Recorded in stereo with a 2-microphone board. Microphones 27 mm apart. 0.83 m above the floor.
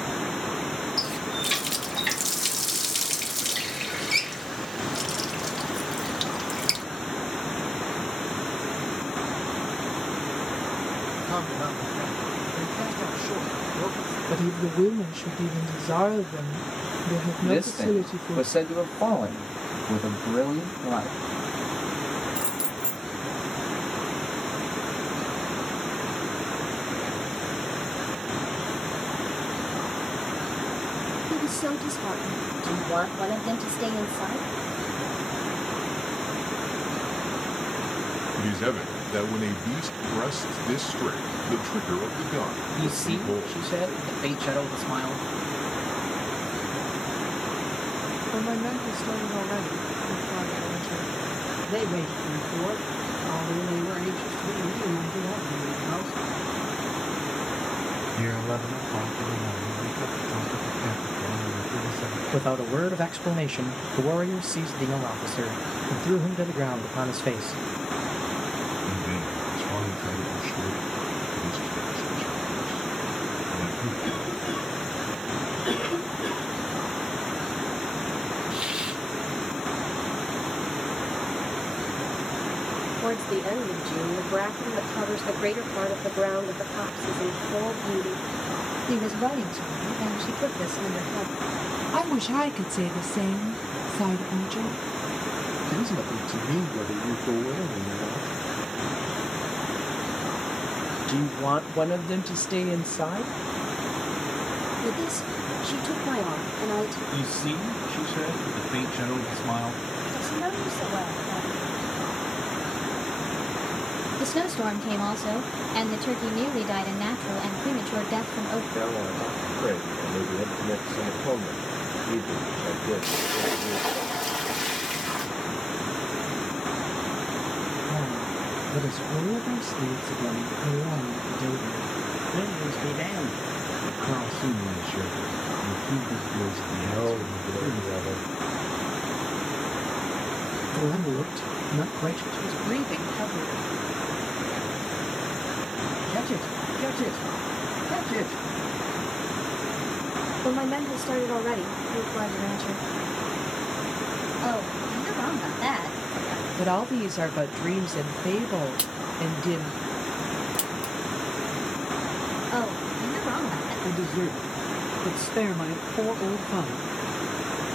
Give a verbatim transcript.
But if the women should even desire them, they have no this facility for... was said to have fallen with a brilliant light. He was so disheartened. Do you want one of them to stay inside? It is evident that when a beast breasts this string, the trigger of the gun. You see, she said, the faint shadow of a smile. Well, my men have started already, replied the Ranger. They waited for the fort, although they were anxious to be reunited at the house. Near eleven o'clock in the morning, we took the top of the Capricorn on the thirty-seventh. Without a word of explanation, the warriors seized the young officer and threw him to the ground upon his face. Towards the end of June, the bracken that covers the greater part of the ground of the copse is in full beauty. He was writing to me, and she put this under cover. I wish I could say the same, sighed Imogen. It is nothing to me whether you go willingly or not. Do you want one of them to stay inside? With this, she took my arm, and I took... You see, she said, with a faint shadow of a smile. He doesn't know you so well, Father. The snowstorm came also, and the turkey nearly died a natural and premature death from oak. Now I'm afraid I may be able to make some atonement, even which I did. Let us roll up our sleeves again and go on with the day work. Windows be damned. But Carl soon reassured her, and the few good boys of the house were the of it. Glenn looked, not quite sure. She was breathing heavily. Catch it! Catch it! Catch it! Well, my men have started already, replied the rancher. Oh, you're wrong about that. But all these are but dreams and fable and dim. Oh, you're wrong about that. I deserve it. But spare my poor old father.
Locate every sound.
1.0 s a running tap: 5° left (ahead or behind), 0.5 m
6.7 s dripping: 30° left (ahead or behind), 0.7 m
11.3 s a man speaking: 50° right (ahead or behind), 1.9 m
14.3 s a woman speaking: 15° right (ahead or behind), 0.6 m
17.4 s a man speaking: 45° left (ahead or behind), 1.3 m
22.4 s keys jangling: 35° right (ahead or behind), 0.7 m
31.3 s a woman speaking: 10° left (ahead or behind), 0.8 m
32.6 s a woman speaking: 60° right (ahead or behind), 1.1 m
38.4 s a man speaking: 10° right (ahead or behind), 0.5 m
42.8 s a man speaking: 15° right (ahead or behind), 1.0 m
48.3 s a woman speaking: 5° left (ahead or behind), 0.6 m
51.7 s a man speaking: 20° right (ahead or behind), 1.5 m
58.1 s a man speaking: 50° right (ahead or behind), 1.8 m
62.3 s a man speaking: 30° right (ahead or behind), 0.6 m
68.8 s a man speaking: 40° right (ahead or behind), 1.8 m
74.0 s a cough: 35° left (ahead or behind), 1.1 m
78.5 s a hiss: 35° right (ahead or behind), 0.6 m
83.0 s a woman speaking: 25° right (ahead or behind), 1.5 m
88.9 s a woman speaking: 35° right (ahead or behind), 1.3 m
91.9 s a woman speaking: 5° left (ahead or behind), 0.8 m
95.7 s a man speaking: 20° right (ahead or behind), 0.9 m
101.1 s a woman speaking: 50° left (ahead or behind), 0.6 m
104.8 s a woman speaking: 15° right (ahead or behind), 1.2 m
107.1 s a man speaking: 55° left (ahead or behind), 0.9 m
110.0 s a woman speaking: 5° right (ahead or behind), 1.7 m
114.2 s a woman speaking: 10° left (ahead or behind), 1.4 m
118.7 s a man speaking: 40° left (ahead or behind), 1.1 m
123.0 s a splash: 5° left (ahead or behind), 1.1 m
127.9 s a woman speaking: centre (ahead or behind), 0.6 m
132.3 s a man speaking: 15° left (ahead or behind), 0.6 m
133.8 s a man speaking: 40° right (ahead or behind), 0.8 m
136.8 s a man speaking: 60° right (ahead or behind), 1.1 m
140.7 s a man speaking: 20° right (ahead or behind), 0.9 m
142.3 s a woman speaking: 20° left (ahead or behind), 0.6 m
146.1 s a man speaking: 30° left (ahead or behind), 1.1 m
150.4 s a woman speaking: 15° left (ahead or behind), 1.2 m
154.4 s a woman speaking: 15° right (ahead or behind), 1.7 m
156.6 s a woman speaking: 15° right (ahead or behind), 1.0 m
158.8 s a crack: 55° right (ahead or behind), 1.0 m
162.5 s a woman speaking: 10° left (ahead or behind), 1.3 m
163.8 s a man speaking: 50° left (ahead or behind), 0.7 m